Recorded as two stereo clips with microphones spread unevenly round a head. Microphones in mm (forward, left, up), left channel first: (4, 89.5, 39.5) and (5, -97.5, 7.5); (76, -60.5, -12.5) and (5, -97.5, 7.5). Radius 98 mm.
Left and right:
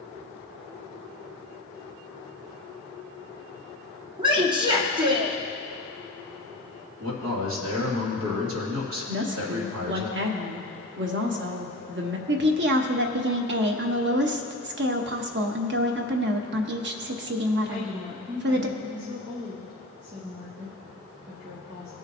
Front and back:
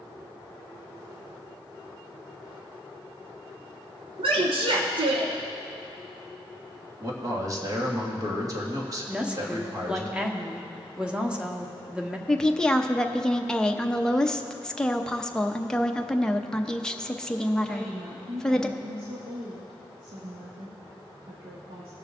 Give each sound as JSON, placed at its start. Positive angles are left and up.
{"t": 4.2, "sound": "a woman speaking", "azimuth_deg": -155, "distance_m": 1.4}
{"t": 7.0, "sound": "a man speaking", "azimuth_deg": -115, "distance_m": 1.9}
{"t": 9.1, "sound": "a woman speaking", "azimuth_deg": -70, "distance_m": 1.3}
{"t": 12.3, "sound": "a woman speaking", "azimuth_deg": -55, "distance_m": 0.8}
{"t": 17.7, "sound": "a woman speaking", "azimuth_deg": -150, "distance_m": 1.2}